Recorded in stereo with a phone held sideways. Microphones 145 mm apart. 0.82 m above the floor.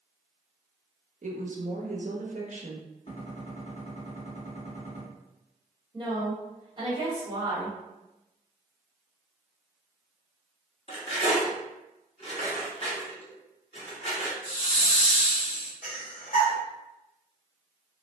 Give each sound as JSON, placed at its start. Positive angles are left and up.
{"t": 1.2, "sound": "a woman speaking", "side_deg": -55, "distance_m": 0.7}
{"t": 3.1, "sound": "a gunshot", "side_deg": 45, "distance_m": 1.9}
{"t": 5.9, "sound": "a woman speaking", "side_deg": -35, "distance_m": 1.2}
{"t": 10.9, "sound": "cutlery clinking", "side_deg": 40, "distance_m": 1.2}
{"t": 14.4, "sound": "a hiss", "side_deg": 35, "distance_m": 1.0}
{"t": 15.8, "sound": "breathing", "side_deg": 60, "distance_m": 1.1}